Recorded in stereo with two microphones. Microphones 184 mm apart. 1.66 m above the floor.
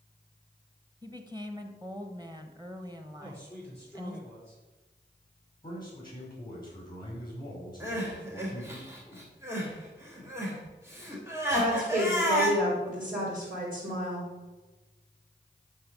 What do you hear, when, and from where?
1.0 s a woman speaking: 20° right (ahead or behind), 1.3 m
3.2 s a man speaking: centre (ahead or behind), 5.5 m
5.6 s a man speaking: 25° left (ahead or behind), 5.5 m
7.8 s crying: 15° right (ahead or behind), 3 m
11.5 s a woman speaking: 50° right (ahead or behind), 4 m